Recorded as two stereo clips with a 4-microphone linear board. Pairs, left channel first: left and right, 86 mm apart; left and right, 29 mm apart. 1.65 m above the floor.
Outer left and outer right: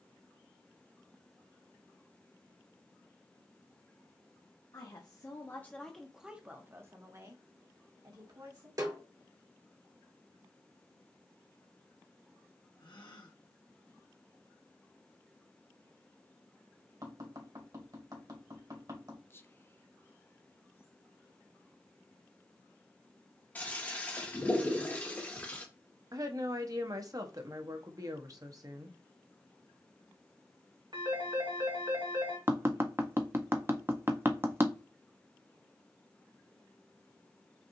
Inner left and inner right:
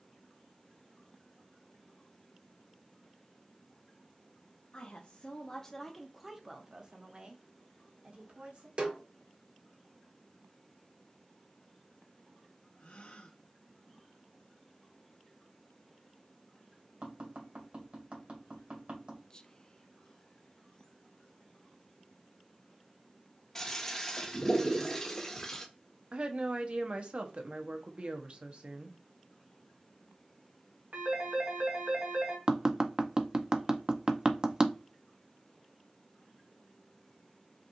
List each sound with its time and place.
4.7 s a woman speaking: 50° left (ahead or behind), 1.0 m; by 8.7 s 60° right (ahead or behind), 1.9 m
8.8 s a snare drum: 45° right (ahead or behind), 1.8 m
12.8 s a gasp: 65° left (ahead or behind), 1.1 m
17.0 s tapping: 55° right (ahead or behind), 2 m
19.3 s whispering: 30° left (ahead or behind), 0.6 m
23.6 s a toilet flushing: 20° left (ahead or behind), 1.0 m
26.1 s a woman speaking: 45° right (ahead or behind), 0.8 m
30.9 s a phone ringing: 65° right (ahead or behind), 1.7 m
32.5 s tapping: 25° right (ahead or behind), 0.5 m